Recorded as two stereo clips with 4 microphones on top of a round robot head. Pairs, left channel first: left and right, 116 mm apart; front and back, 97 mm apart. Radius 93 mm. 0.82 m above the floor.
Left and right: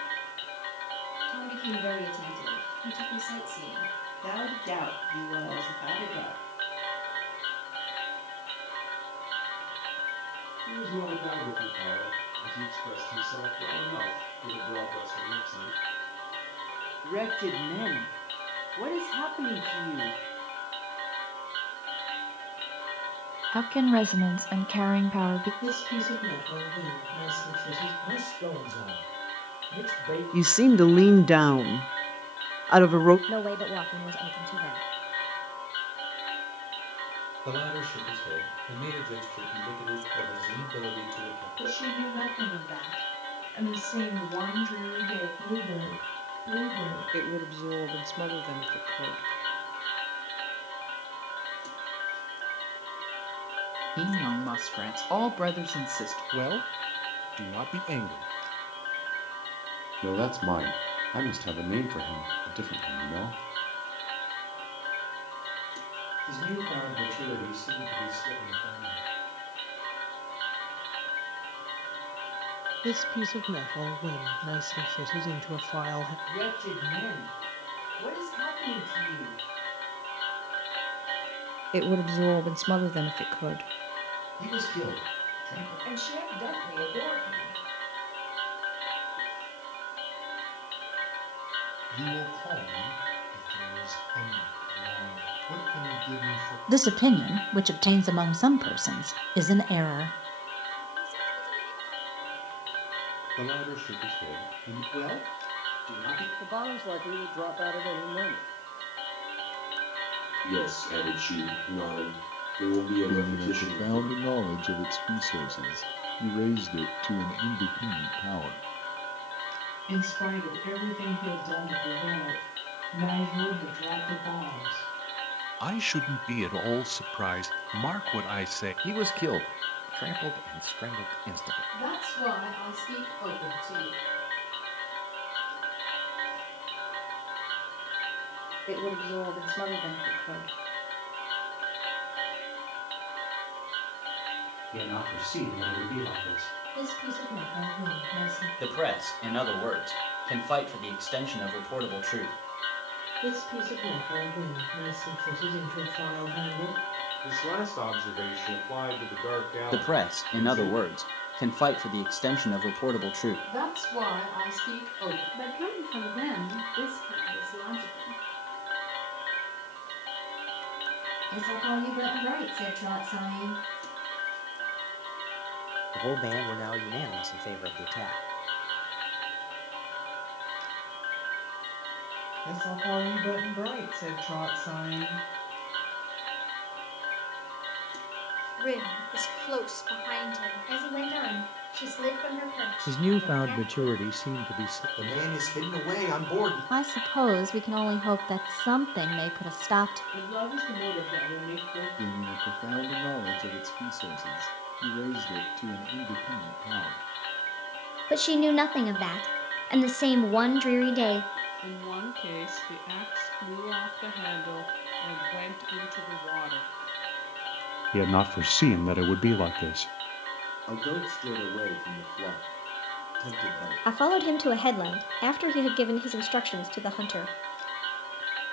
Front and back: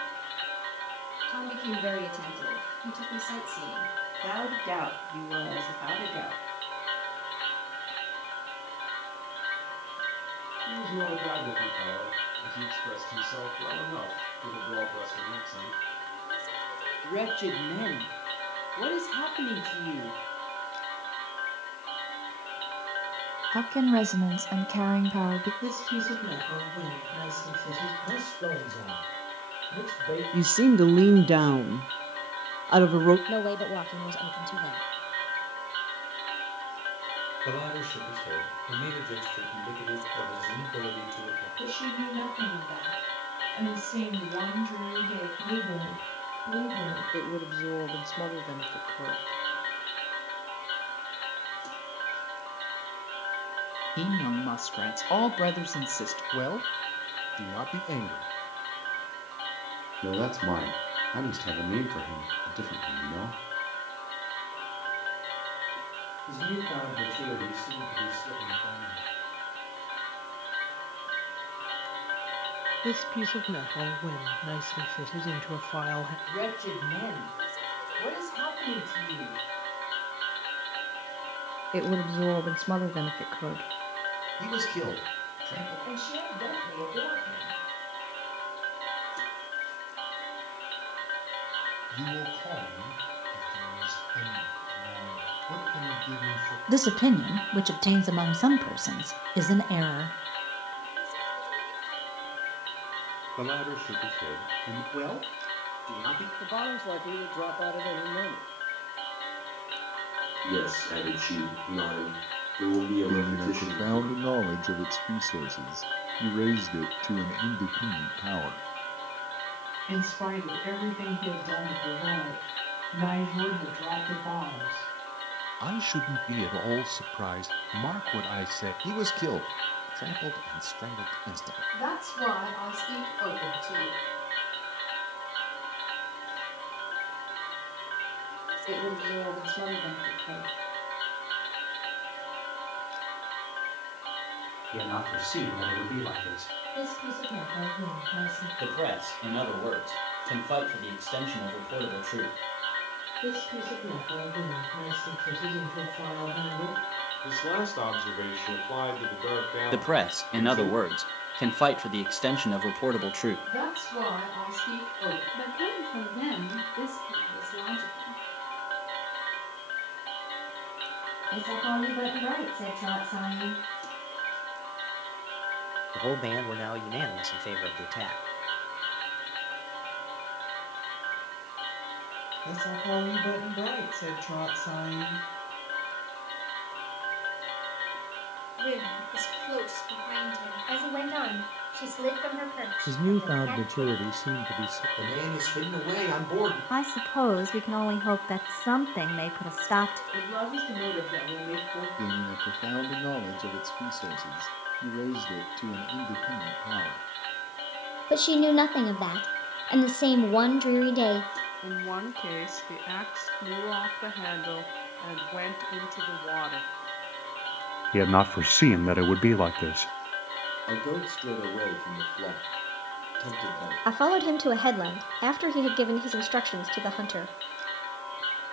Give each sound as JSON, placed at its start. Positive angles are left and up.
{"t": 1.3, "sound": "a woman speaking", "azimuth_deg": 100, "distance_m": 8.0}
{"t": 4.2, "sound": "a woman speaking", "azimuth_deg": 115, "distance_m": 9.0}
{"t": 10.7, "sound": "a man speaking", "azimuth_deg": 130, "distance_m": 6.5}
{"t": 17.0, "sound": "a man speaking", "azimuth_deg": -15, "distance_m": 2.0}
{"t": 23.5, "sound": "a woman speaking", "azimuth_deg": -160, "distance_m": 0.7}
{"t": 25.6, "sound": "a woman speaking", "azimuth_deg": 115, "distance_m": 9.0}
{"t": 28.0, "sound": "a man speaking", "azimuth_deg": -60, "distance_m": 3.0}
{"t": 30.3, "sound": "a woman speaking", "azimuth_deg": -170, "distance_m": 0.5}
{"t": 33.3, "sound": "a woman speaking", "azimuth_deg": -15, "distance_m": 0.7}
{"t": 37.5, "sound": "a man speaking", "azimuth_deg": -40, "distance_m": 3.5}
{"t": 41.6, "sound": "a woman speaking", "azimuth_deg": 155, "distance_m": 5.5}
{"t": 45.4, "sound": "a woman speaking", "azimuth_deg": -55, "distance_m": 5.5}
{"t": 47.1, "sound": "a woman speaking", "azimuth_deg": -60, "distance_m": 1.0}
{"t": 54.0, "sound": "a woman speaking", "azimuth_deg": -5, "distance_m": 0.9}
{"t": 56.3, "sound": "a man speaking", "azimuth_deg": -55, "distance_m": 0.7}
{"t": 60.0, "sound": "a man speaking", "azimuth_deg": -130, "distance_m": 1.8}
{"t": 66.3, "sound": "a man speaking", "azimuth_deg": -70, "distance_m": 6.5}
{"t": 72.8, "sound": "a woman speaking", "azimuth_deg": -70, "distance_m": 0.8}
{"t": 76.3, "sound": "a man speaking", "azimuth_deg": 60, "distance_m": 5.0}
{"t": 81.7, "sound": "a woman speaking", "azimuth_deg": -105, "distance_m": 0.6}
{"t": 84.4, "sound": "a man speaking", "azimuth_deg": 95, "distance_m": 7.0}
{"t": 85.8, "sound": "a woman speaking", "azimuth_deg": -130, "distance_m": 5.0}
{"t": 91.9, "sound": "a man speaking", "azimuth_deg": 140, "distance_m": 6.0}
{"t": 96.7, "sound": "a woman speaking", "azimuth_deg": -140, "distance_m": 1.1}
{"t": 103.4, "sound": "a man speaking", "azimuth_deg": 110, "distance_m": 1.7}
{"t": 104.9, "sound": "a man speaking", "azimuth_deg": 115, "distance_m": 9.5}
{"t": 106.4, "sound": "a woman speaking", "azimuth_deg": -30, "distance_m": 1.2}
{"t": 110.4, "sound": "a man speaking", "azimuth_deg": 115, "distance_m": 9.5}
{"t": 113.1, "sound": "a man speaking", "azimuth_deg": 120, "distance_m": 0.9}
{"t": 119.9, "sound": "a woman speaking", "azimuth_deg": 110, "distance_m": 8.0}
{"t": 125.6, "sound": "a man speaking", "azimuth_deg": 180, "distance_m": 0.6}
{"t": 128.8, "sound": "a man speaking", "azimuth_deg": -160, "distance_m": 0.9}
{"t": 131.7, "sound": "a woman speaking", "azimuth_deg": 45, "distance_m": 7.5}
{"t": 138.7, "sound": "a woman speaking", "azimuth_deg": 165, "distance_m": 2.0}
{"t": 144.7, "sound": "a man speaking", "azimuth_deg": 55, "distance_m": 8.5}
{"t": 146.8, "sound": "a woman speaking", "azimuth_deg": -65, "distance_m": 5.0}
{"t": 148.6, "sound": "a man speaking", "azimuth_deg": 180, "distance_m": 4.0}
{"t": 153.2, "sound": "a woman speaking", "azimuth_deg": -125, "distance_m": 3.5}
{"t": 157.2, "sound": "a man speaking", "azimuth_deg": 20, "distance_m": 3.5}
{"t": 159.7, "sound": "a man speaking", "azimuth_deg": 100, "distance_m": 1.0}
{"t": 163.5, "sound": "a woman speaking", "azimuth_deg": -145, "distance_m": 7.5}
{"t": 165.3, "sound": "a woman speaking", "azimuth_deg": -15, "distance_m": 2.5}
{"t": 171.3, "sound": "a woman speaking", "azimuth_deg": -75, "distance_m": 6.0}
{"t": 175.9, "sound": "a man speaking", "azimuth_deg": 100, "distance_m": 1.0}
{"t": 182.4, "sound": "a woman speaking", "azimuth_deg": -5, "distance_m": 3.5}
{"t": 188.6, "sound": "a woman speaking", "azimuth_deg": 175, "distance_m": 2.5}
{"t": 190.7, "sound": "a woman speaking", "azimuth_deg": 110, "distance_m": 4.0}
{"t": 192.9, "sound": "a man speaking", "azimuth_deg": 175, "distance_m": 0.7}
{"t": 195.0, "sound": "a man speaking", "azimuth_deg": 150, "distance_m": 4.0}
{"t": 196.7, "sound": "a woman speaking", "azimuth_deg": -60, "distance_m": 0.9}
{"t": 200.1, "sound": "a woman speaking", "azimuth_deg": 115, "distance_m": 9.5}
{"t": 202.0, "sound": "a man speaking", "azimuth_deg": 35, "distance_m": 1.6}
{"t": 208.1, "sound": "a woman speaking", "azimuth_deg": 5, "distance_m": 1.1}
{"t": 211.6, "sound": "a woman speaking", "azimuth_deg": 60, "distance_m": 1.6}
{"t": 217.9, "sound": "a man speaking", "azimuth_deg": 65, "distance_m": 0.5}
{"t": 220.7, "sound": "a man speaking", "azimuth_deg": 25, "distance_m": 2.0}
{"t": 223.8, "sound": "a woman speaking", "azimuth_deg": 135, "distance_m": 1.1}